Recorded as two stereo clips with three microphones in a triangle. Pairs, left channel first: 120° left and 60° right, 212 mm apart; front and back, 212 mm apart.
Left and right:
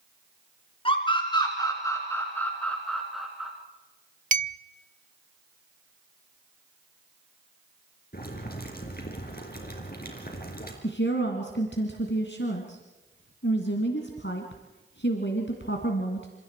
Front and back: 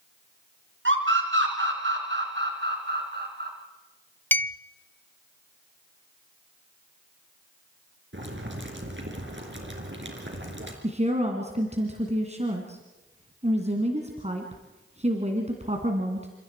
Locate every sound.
0.8 s a scream: straight behind, 3 m; by 3.5 s 145° right, 3 m
4.3 s a clink: 75° right, 0.6 m
8.1 s boiling: 160° left, 4 m
10.8 s a woman speaking: 130° left, 2 m